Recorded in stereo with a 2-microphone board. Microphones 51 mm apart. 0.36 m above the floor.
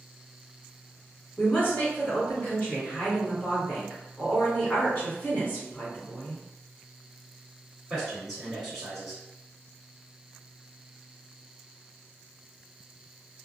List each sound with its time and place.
1.4 s a woman speaking: 35° left (ahead or behind), 1.6 m
7.9 s a man speaking: centre (ahead or behind), 1.8 m